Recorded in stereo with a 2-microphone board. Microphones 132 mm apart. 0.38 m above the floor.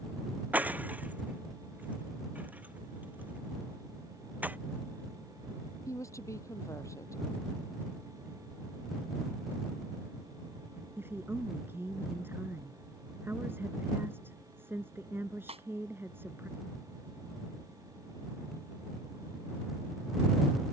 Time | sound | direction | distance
0.5 | breaking glass | 10° right (ahead or behind) | ?
5.9 | a woman speaking | 20° left (ahead or behind) | ?
11.0 | a woman speaking | 15° right (ahead or behind) | ?
15.5 | a snare drum | 50° right (ahead or behind) | ?